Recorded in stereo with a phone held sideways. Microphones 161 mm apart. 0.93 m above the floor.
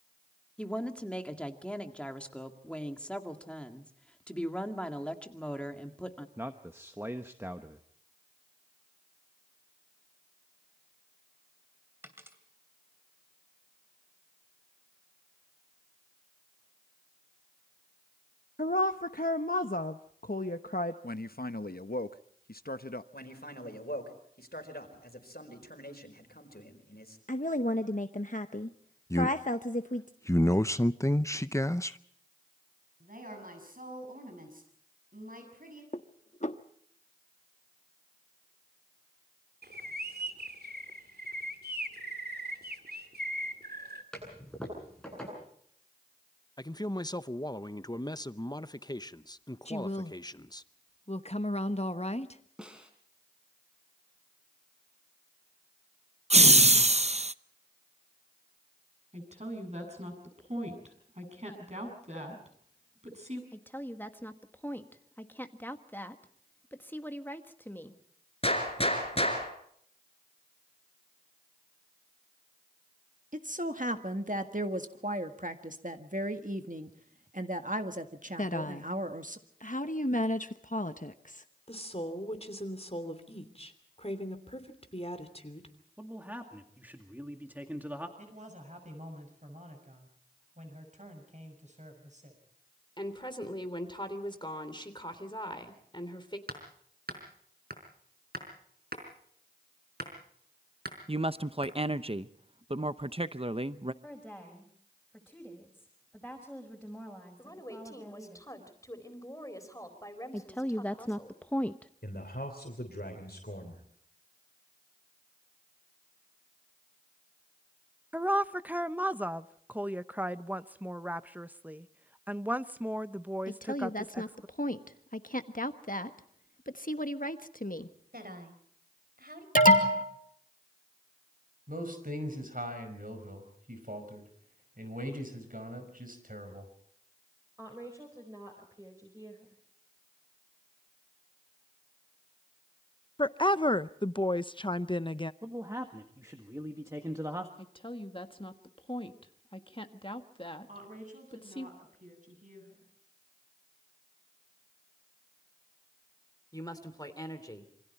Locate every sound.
0.6 s a woman speaking: 5° left (ahead or behind), 2.0 m
6.4 s a man speaking: 15° right (ahead or behind), 1.0 m
12.0 s a dropped coin: 15° right (ahead or behind), 2.5 m
18.6 s a woman speaking: 65° left (ahead or behind), 0.8 m
21.0 s a man speaking: 70° left (ahead or behind), 0.8 m
23.1 s a man speaking: 75° left (ahead or behind), 4.5 m
27.3 s a woman speaking: 55° left (ahead or behind), 0.8 m
29.1 s a man speaking: 20° left (ahead or behind), 0.5 m
33.0 s a woman speaking: 60° right (ahead or behind), 6 m
35.9 s dishes clattering: 50° left (ahead or behind), 1.1 m
39.6 s a bird: 80° right, 2.5 m
44.1 s a toilet flushing: 5° left (ahead or behind), 9.5 m
46.6 s a man speaking: 25° left (ahead or behind), 0.7 m
49.6 s a woman speaking: 40° left (ahead or behind), 1.1 m
52.6 s a snare drum: 5° right (ahead or behind), 3 m
56.3 s laughter: 45° right (ahead or behind), 0.5 m
59.1 s a woman speaking: 45° right (ahead or behind), 7 m
63.5 s a woman speaking: 10° left (ahead or behind), 1.6 m
68.4 s a gunshot: 40° left (ahead or behind), 3.5 m
73.3 s a woman speaking: 55° right (ahead or behind), 1.7 m
78.4 s a woman speaking: 55° left (ahead or behind), 1.0 m
81.7 s a woman speaking: 40° left (ahead or behind), 3 m
86.0 s a man speaking: 10° right (ahead or behind), 2 m
88.2 s a man speaking: 50° right (ahead or behind), 6.5 m
93.0 s a woman speaking: 30° left (ahead or behind), 3 m
96.5 s hammering: 75° right (ahead or behind), 4 m
101.1 s a woman speaking: 35° right (ahead or behind), 0.7 m
104.0 s a woman speaking: centre (ahead or behind), 5 m
107.4 s a woman speaking: 20° left (ahead or behind), 4 m
110.3 s a woman speaking: 10° left (ahead or behind), 0.6 m
112.0 s a man speaking: 75° left (ahead or behind), 3.5 m
118.1 s a woman speaking: 10° right (ahead or behind), 0.8 m
123.5 s a woman speaking: 60° left (ahead or behind), 1.4 m
128.1 s a woman speaking: 70° right (ahead or behind), 4 m
129.6 s an alarm: 55° left (ahead or behind), 2.5 m
131.7 s a man speaking: 60° right (ahead or behind), 5.5 m
137.6 s a woman speaking: 20° right (ahead or behind), 4.5 m
143.2 s a woman speaking: 30° left (ahead or behind), 0.6 m
145.4 s a man speaking: 20° right (ahead or behind), 1.7 m
147.6 s a woman speaking: 35° left (ahead or behind), 1.6 m
150.7 s a woman speaking: 55° right (ahead or behind), 9 m
156.5 s a woman speaking: 25° left (ahead or behind), 2.5 m